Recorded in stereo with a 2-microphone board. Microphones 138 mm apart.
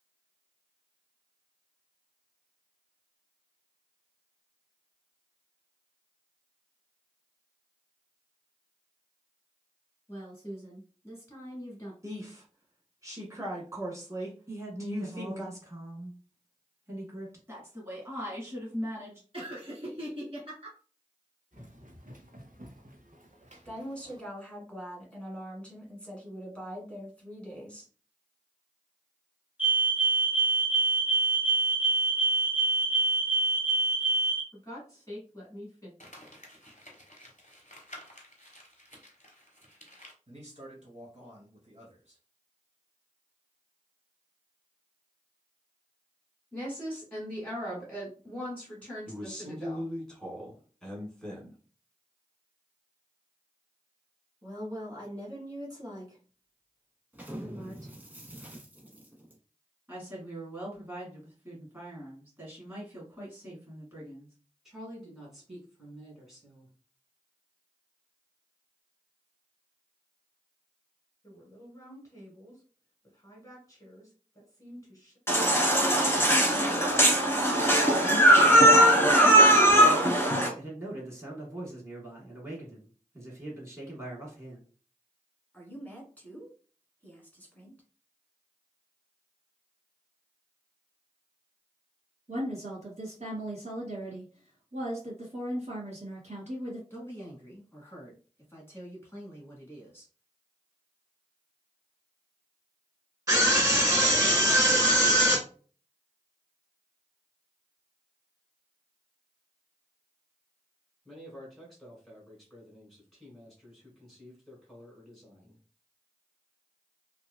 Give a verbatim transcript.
Well, Susan, this time you've done. Beef, she cried coarsely. He had Do you think I... calm, and he gripped. That's the way I should have managed. Then was Sir Galahad glad, and unarmed him, and said he would abide there three days. For God's sake, let me finish. Then he started to walk on with the others. Nessus and the Arab at once returned to the citadel. He was singularly tall and thin. Well, well, I never knew it's like. Remarked. I said we were well provided with food and firearms, that she might feel quite safe from the brigands. Charlie did not speak for a minute or so. There were little round tables with high-backed chairs that seemed to sh- It had noted the sound of voices nearby and awakened him, as if he had been shaken by a rough hand. Are you mad too? He asked his friend. One result of this family solidarity was that the foreign farmers in our county were the... Don't be angry or hurt if I tell you plainly what it is. Many of our textile fabrics bear the names of tea masters who conceived their color or design.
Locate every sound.
10.1 s a woman speaking: 20° left (ahead or behind), 1.4 m
12.0 s a woman speaking: 25° right (ahead or behind), 1.2 m
14.5 s a woman speaking: 20° right (ahead or behind), 1.1 m
17.5 s a woman speaking: 20° right (ahead or behind), 1.5 m
19.3 s laughter: 45° right (ahead or behind), 2.0 m
21.5 s running footsteps: 65° right (ahead or behind), 1.2 m; by 24.3 s 30° right (ahead or behind), 0.9 m
23.6 s a woman speaking: 10° left (ahead or behind), 1.1 m
29.6 s a fire alarm: 10° right (ahead or behind), 2 m
34.5 s a woman speaking: 25° left (ahead or behind), 1.4 m
36.0 s crumpling: 65° left (ahead or behind), 0.9 m
40.3 s a man speaking: 55° right (ahead or behind), 1.8 m
46.5 s a woman speaking: 10° left (ahead or behind), 1.2 m
49.1 s a man speaking: 5° left (ahead or behind), 1.2 m
54.4 s a woman speaking: 30° right (ahead or behind), 1.7 m
57.1 s an explosion: 10° right (ahead or behind), 0.9 m
59.9 s a woman speaking: 15° right (ahead or behind), 1.8 m
64.7 s a woman speaking: 5° right (ahead or behind), 1.5 m
71.2 s a woman speaking: 25° left (ahead or behind), 1.4 m
75.3 s a baby crying: 20° left (ahead or behind), 1.0 m
80.6 s a man speaking: 20° right (ahead or behind), 1.1 m
85.5 s a woman speaking: 10° left (ahead or behind), 1.2 m
92.3 s a woman speaking: 50° right (ahead or behind), 1.8 m
96.9 s a man speaking: 15° left (ahead or behind), 1.4 m
103.3 s a scream: 25° right (ahead or behind), 1.3 m
111.0 s a man speaking: centre (ahead or behind), 1.7 m